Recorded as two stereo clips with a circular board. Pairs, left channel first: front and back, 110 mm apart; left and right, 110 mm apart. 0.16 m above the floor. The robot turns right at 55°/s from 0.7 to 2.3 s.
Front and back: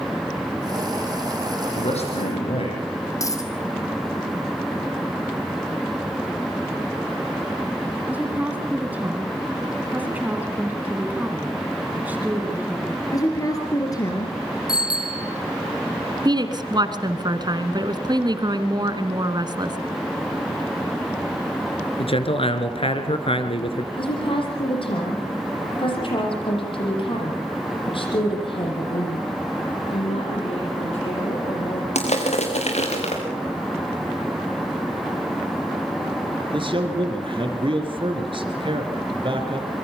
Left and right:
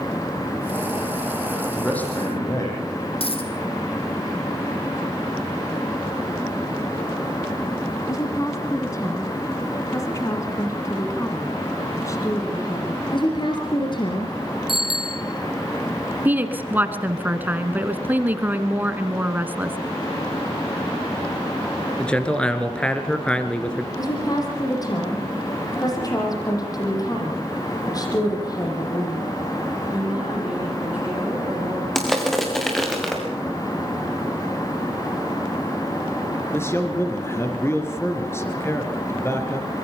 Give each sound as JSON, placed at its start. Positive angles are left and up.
{"t": 1.7, "sound": "a man speaking", "azimuth_deg": 0, "distance_m": 7.5}
{"t": 3.2, "sound": "a dropped coin", "azimuth_deg": 60, "distance_m": 2.5}
{"t": 8.1, "sound": "a woman speaking", "azimuth_deg": 115, "distance_m": 1.9}
{"t": 13.1, "sound": "a woman speaking", "azimuth_deg": 50, "distance_m": 2.5}
{"t": 14.7, "sound": "a bicycle bell", "azimuth_deg": -50, "distance_m": 4.5}
{"t": 16.2, "sound": "a woman speaking", "azimuth_deg": -155, "distance_m": 1.7}
{"t": 22.0, "sound": "a man speaking", "azimuth_deg": 10, "distance_m": 2.5}
{"t": 24.0, "sound": "a woman speaking", "azimuth_deg": 35, "distance_m": 7.0}
{"t": 29.9, "sound": "a woman speaking", "azimuth_deg": -15, "distance_m": 6.5}
{"t": 31.9, "sound": "crushing", "azimuth_deg": 0, "distance_m": 4.5}
{"t": 36.5, "sound": "a man speaking", "azimuth_deg": 155, "distance_m": 2.5}